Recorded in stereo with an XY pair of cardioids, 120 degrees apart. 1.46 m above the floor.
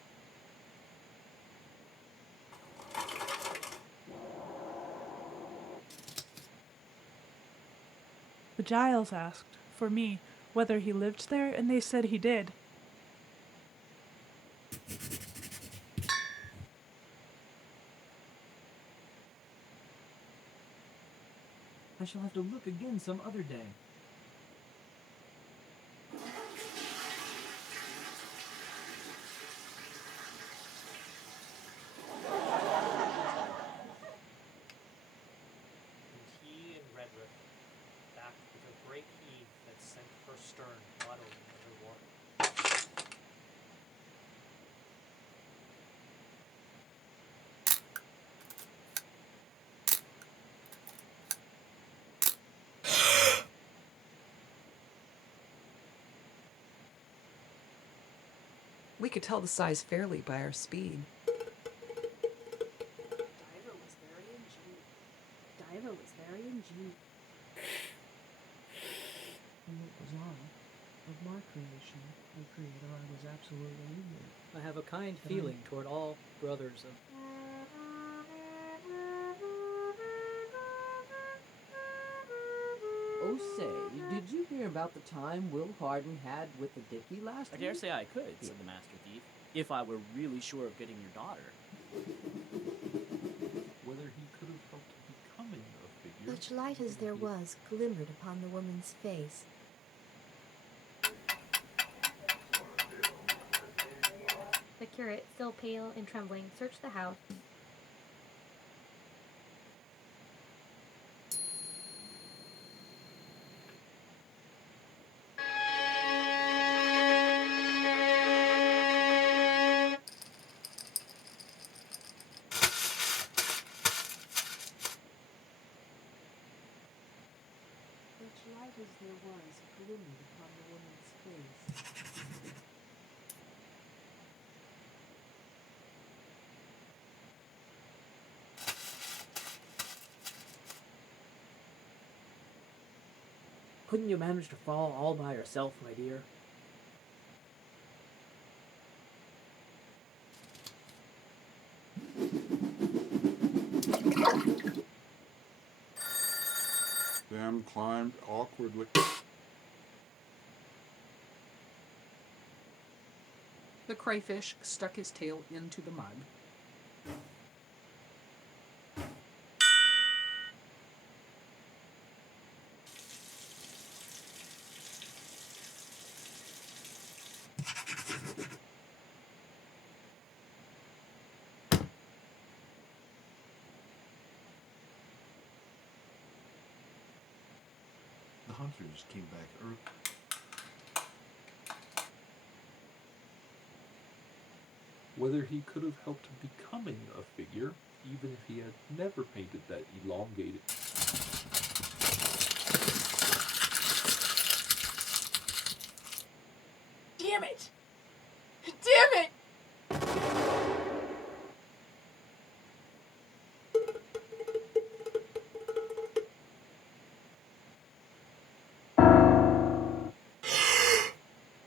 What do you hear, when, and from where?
2.5 s a drawer: 30° left, 2.0 m
4.1 s an explosion: 45° left, 1.4 m
5.9 s scissors: 10° left, 1.3 m
8.6 s a woman speaking: 30° right, 0.5 m
14.7 s writing: 10° right, 0.9 m
16.1 s a bell: 30° right, 1.0 m
22.0 s a man speaking: 50° left, 1.5 m
26.1 s a toilet flushing: 60° right, 0.8 m
32.0 s laughter: 65° right, 0.6 m
34.7 s a finger snap: 35° left, 1.0 m
36.1 s a man speaking: 5° left, 2.0 m
41.0 s crushing: straight ahead, 1.4 m
47.7 s a camera shutter: 55° right, 0.7 m
52.8 s breathing: 55° right, 0.6 m
59.0 s a woman speaking: 70° left, 0.6 m
61.3 s dishes clattering: 25° left, 2.0 m
63.4 s a woman speaking: 15° left, 2 m
65.6 s a woman speaking: 40° right, 0.8 m
67.6 s a hiss: 40° left, 1.0 m
69.7 s a woman speaking: 45° right, 0.9 m
74.5 s a man speaking: 25° right, 0.9 m
77.1 s a flute: 30° left, 0.9 m
83.2 s a woman speaking: 25° right, 0.7 m
87.5 s a man speaking: 30° right, 0.6 m
91.7 s a whoosh: 40° left, 1.3 m
93.8 s a man speaking: 35° right, 1.1 m
96.3 s a woman speaking: 60° right, 0.9 m
101.0 s ticking: 45° left, 1.5 m
104.8 s a woman speaking: 35° left, 1.6 m
107.3 s a snare drum: 45° left, 1.8 m
111.3 s a chime: 5° right, 1.4 m
115.4 s a violin: 65° left, 0.7 m
120.1 s a rattle: 30° left, 0.6 m
122.5 s crumpling: 40° left, 2 m
128.2 s a woman speaking: 20° left, 1.3 m
131.7 s writing: 10° right, 1.5 m
133.3 s scissors: 45° left, 0.9 m
138.6 s crumpling: 35° left, 2 m
143.9 s a man speaking: 50° right, 0.8 m
150.3 s scissors: 10° right, 1.1 m
152.0 s a whoosh: 35° right, 0.5 m
153.8 s a splash: straight ahead, 2 m
156.0 s a phone ringing: 25° left, 1.8 m
157.3 s a man speaking: 65° right, 0.8 m
158.9 s a snare drum: 5° right, 1.4 m
163.9 s a woman speaking: straight ahead, 1.2 m
167.1 s knocking: 5° left, 1.2 m
169.6 s a chime: 15° right, 0.7 m
172.9 s a running tap: 5° left, 1.4 m
177.6 s writing: 15° left, 1.4 m
181.7 s a door slam: 60° left, 0.6 m
188.5 s a man speaking: 10° right, 1.6 m
189.9 s crushing: 45° left, 1.8 m
195.2 s a man speaking: 10° left, 1.2 m
200.7 s crumpling: 40° left, 1.5 m
207.2 s a shout: 40° left, 2.0 m
209.9 s an explosion: straight ahead, 1.2 m
213.7 s dishes clattering: 15° left, 2 m
219.0 s a piano: 55° left, 0.5 m
220.4 s breathing: 70° right, 0.8 m